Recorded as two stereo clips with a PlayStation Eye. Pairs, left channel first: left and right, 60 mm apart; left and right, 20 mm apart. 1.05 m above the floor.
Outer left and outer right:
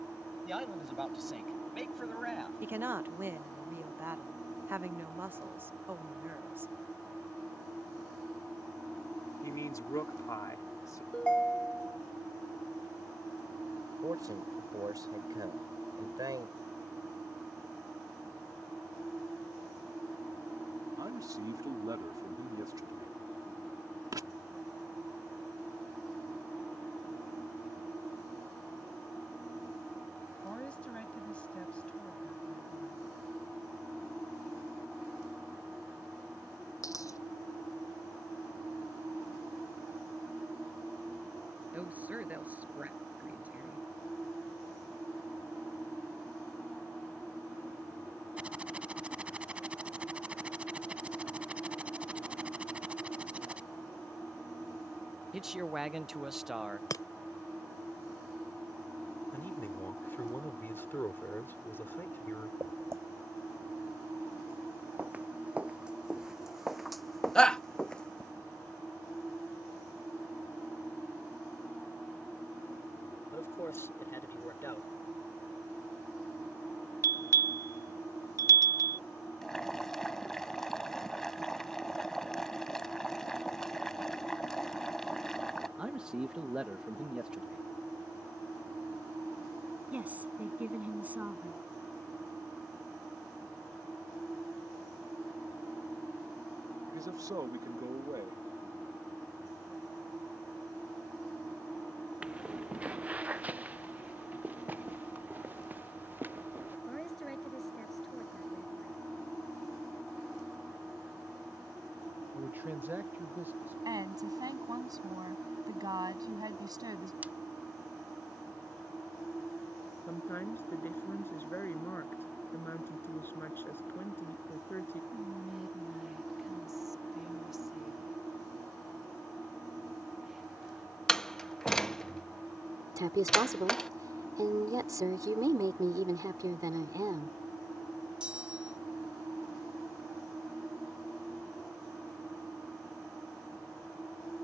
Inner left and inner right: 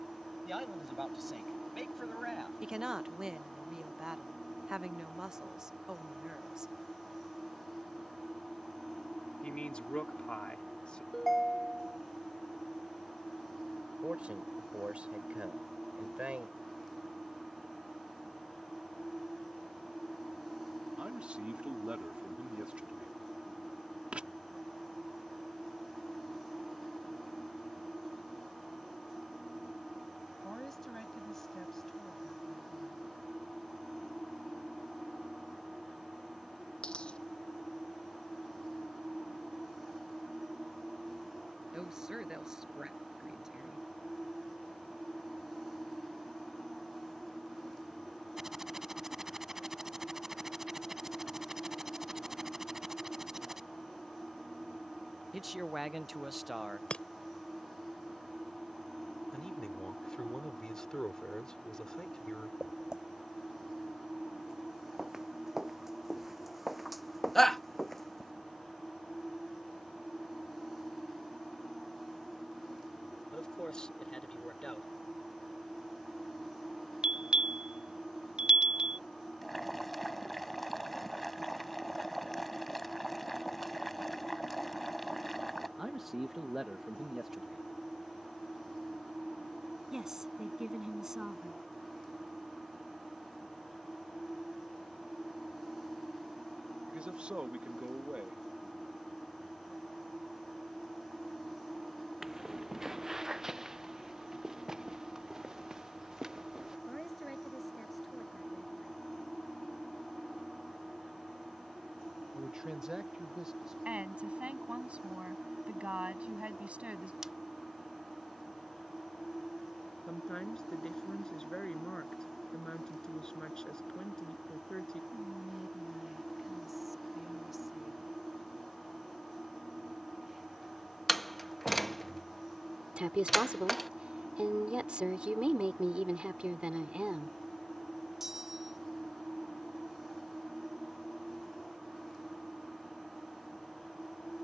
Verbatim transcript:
The island is about to sink. Make for the raft. He cannot win in a real battle, having no muscles, only nerves. He means rook pie. Fortune, of course, had come, and Thane. I received a letter from him yesterday. Horace directed his steps toward that letter. Oh, sir, they'll scrap, agreed Terry. Hitch your wagon to a star. An evening walk through one of these thoroughfares was a sight to be re- Ah! But of course, it had to be worked out. I received a letter from him yesterday. Yes, they've given him the sovereign. Because if so, we can go away. Horace directed his steps toward that red light. I would transact your business. And to thank once more the gods who had bestowed this. Sometimes the difference is very marked, amounting to as much as twenty or thirty. Midnight conspiracy. Midnight. Happy as possible. And yet, sir, you may make me even happier than I am.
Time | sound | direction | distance
0.5 | a man speaking | 10° right (ahead or behind) | ?
2.6 | a woman speaking | 35° right (ahead or behind) | ?
9.4 | a man speaking | 60° left (ahead or behind) | ?
11.1 | a ringtone | 20° left (ahead or behind) | ?
14.0 | a man speaking | 80° right | ?
21.0 | a man speaking | 75° right (ahead or behind) | ?
24.1 | writing | 75° right (ahead or behind) | ?
30.4 | a woman speaking | 20° left (ahead or behind) | ?
36.8 | a dropped coin | 60° left (ahead or behind) | ?
41.7 | a woman speaking | 25° right (ahead or behind) | ?
48.4 | typing on a keyboard | 20° right (ahead or behind) | ?
55.3 | a man speaking | 10° right (ahead or behind) | ?
56.9 | breaking glass | 70° left (ahead or behind) | ?
59.3 | a man speaking | 35° left (ahead or behind) | ?
62.6 | footsteps | 50° right (ahead or behind) | ?
67.3 | a shout | 15° left (ahead or behind) | ?
73.3 | a man speaking | 40° left (ahead or behind) | ?
77.0 | a bell | 50° right (ahead or behind) | ?
79.4 | boiling | 5° left (ahead or behind) | ?
85.8 | a man speaking | 15° right (ahead or behind) | ?
89.9 | a woman speaking | 25° right (ahead or behind) | ?
96.9 | a man speaking | 65° right (ahead or behind) | ?
102.2 | footsteps | 20° right (ahead or behind) | ?
106.9 | a woman speaking | 5° left (ahead or behind) | ?
112.3 | a man speaking | 30° right (ahead or behind) | ?
113.8 | a woman speaking | 85° right | ?
117.2 | scissors | 25° right (ahead or behind) | ?
120.1 | a woman speaking | 35° left (ahead or behind) | ?
125.1 | whispering | 5° right (ahead or behind) | ?
131.1 | a door slam | 10° left (ahead or behind) | ?
133.0 | a woman speaking | 65° right (ahead or behind) | ?
138.2 | a bell | 15° right (ahead or behind) | ?